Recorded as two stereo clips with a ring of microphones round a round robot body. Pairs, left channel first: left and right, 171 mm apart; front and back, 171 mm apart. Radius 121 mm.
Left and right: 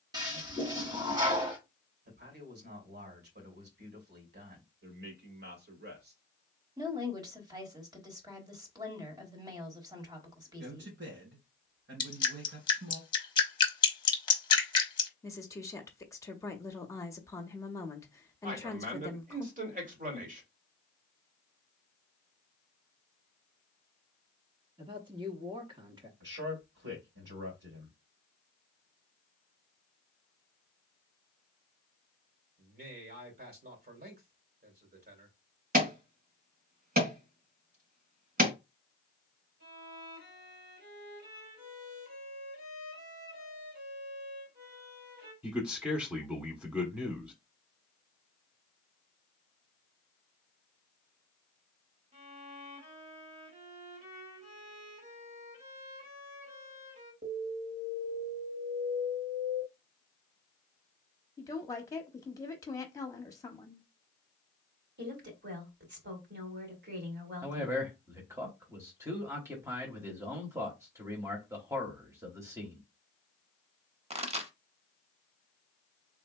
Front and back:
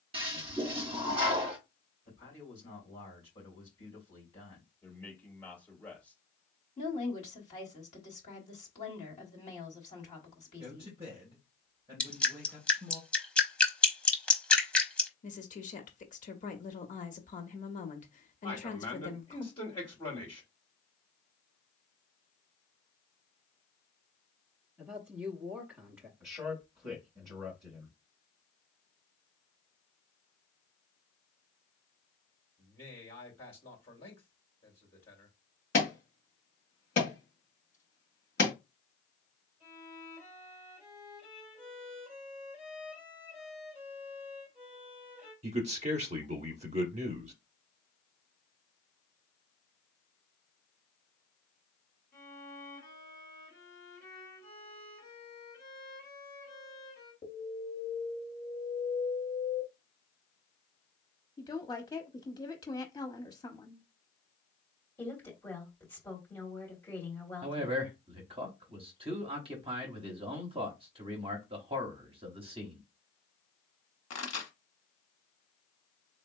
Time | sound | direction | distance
0.1 | a toilet flushing | 145° right | 1.0 m
2.0 | a man speaking | 70° right | 2 m
4.8 | a man speaking | 75° right | 2 m
6.8 | a woman speaking | 30° right | 1.5 m
10.6 | a man speaking | 110° right | 1.9 m
12.0 | dripping | 75° left | 1.1 m
15.2 | a woman speaking | 20° left | 0.9 m
18.4 | a man speaking | 65° right | 1.8 m
24.8 | a man speaking | 110° right | 0.8 m
26.2 | a man speaking | 90° right | 2 m
32.6 | a man speaking | 70° right | 2.0 m
35.7 | an alarm | 60° right | 2 m
39.6 | a violin | 105° right | 3 m
45.4 | a man speaking | 170° right | 1.1 m
52.1 | a violin | 50° right | 1.7 m
57.2 | an alarm | 65° right | 2.5 m
61.4 | a woman speaking | 40° left | 1.3 m
65.0 | a woman speaking | 80° right | 2.5 m
67.4 | a man speaking | 150° right | 1.0 m
74.1 | a pop | 35° right | 0.9 m